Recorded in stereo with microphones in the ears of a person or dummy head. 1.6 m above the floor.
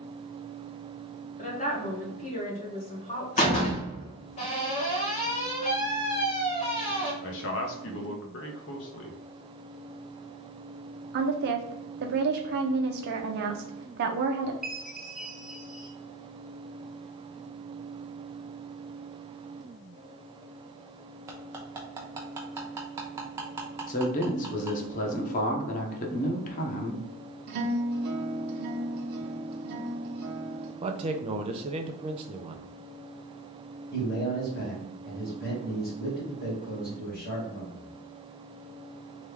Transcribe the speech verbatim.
But at that moment, Peter entered with some popcorn. I shall ask you to look very closely. On the fifth, the British Prime Minister announced that war had... So dense was this pleasant fog that I could at no time but take notice it ain't a princely one. He lay on his back, and his bent knees lifted the bedclothes to a sharp bump.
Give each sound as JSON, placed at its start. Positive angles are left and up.
{"t": 1.4, "sound": "a woman speaking", "side_deg": 35, "distance_m": 1.6}
{"t": 3.4, "sound": "a door slam", "side_deg": 35, "distance_m": 1.3}
{"t": 7.2, "sound": "a man speaking", "side_deg": 70, "distance_m": 1.1}
{"t": 11.1, "sound": "a woman speaking", "side_deg": -55, "distance_m": 0.7}
{"t": 14.6, "sound": "a chime", "side_deg": -5, "distance_m": 1.0}
{"t": 21.3, "sound": "cutlery clinking", "side_deg": -15, "distance_m": 0.7}
{"t": 23.9, "sound": "a man speaking", "side_deg": 40, "distance_m": 1.0}
{"t": 27.5, "sound": "a guitar", "side_deg": -50, "distance_m": 0.9}
{"t": 30.8, "sound": "a man speaking", "side_deg": -30, "distance_m": 0.5}
{"t": 33.9, "sound": "a man speaking", "side_deg": 45, "distance_m": 2.0}